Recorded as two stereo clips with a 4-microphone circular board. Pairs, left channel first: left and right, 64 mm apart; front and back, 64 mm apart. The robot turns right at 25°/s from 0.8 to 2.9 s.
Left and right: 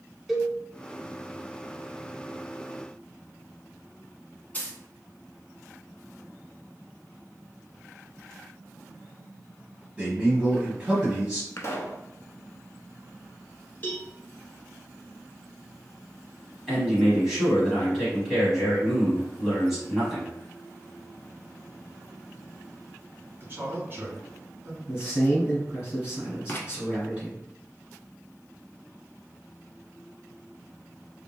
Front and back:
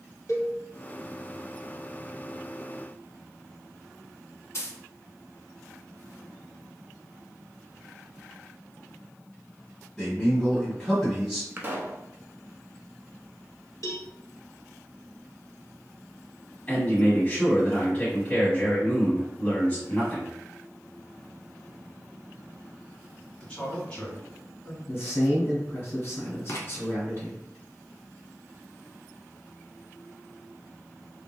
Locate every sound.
0.3 s a cowbell: 5° right, 1.0 m
4.5 s a dropped coin: 30° left, 0.9 m
10.0 s a man speaking: 45° right, 1.0 m
11.6 s a pop: 125° left, 0.5 m
13.8 s a cowbell: 35° left, 0.6 m
16.7 s a man speaking: 5° right, 1.1 m
23.4 s a man speaking: 50° right, 1.8 m
24.9 s a man speaking: 25° right, 1.8 m
26.5 s writing: 35° left, 0.7 m